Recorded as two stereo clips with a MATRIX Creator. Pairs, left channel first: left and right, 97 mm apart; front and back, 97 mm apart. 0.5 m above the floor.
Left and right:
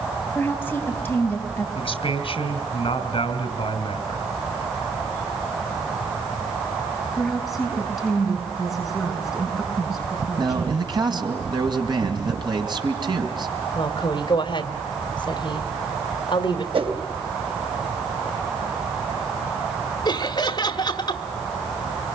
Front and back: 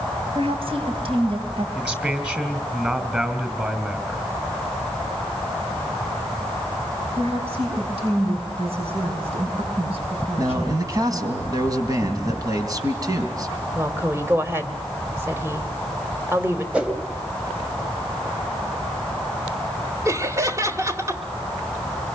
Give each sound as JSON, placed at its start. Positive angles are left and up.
{"t": 0.3, "sound": "a woman speaking", "azimuth_deg": 160, "distance_m": 2.5}
{"t": 1.8, "sound": "a man speaking", "azimuth_deg": 100, "distance_m": 3.0}
{"t": 7.2, "sound": "a woman speaking", "azimuth_deg": 180, "distance_m": 5.5}
{"t": 10.4, "sound": "a man speaking", "azimuth_deg": -130, "distance_m": 3.5}
{"t": 13.8, "sound": "a woman speaking", "azimuth_deg": 115, "distance_m": 2.0}
{"t": 16.7, "sound": "a whoosh", "azimuth_deg": -105, "distance_m": 3.0}
{"t": 20.1, "sound": "laughter", "azimuth_deg": 125, "distance_m": 2.0}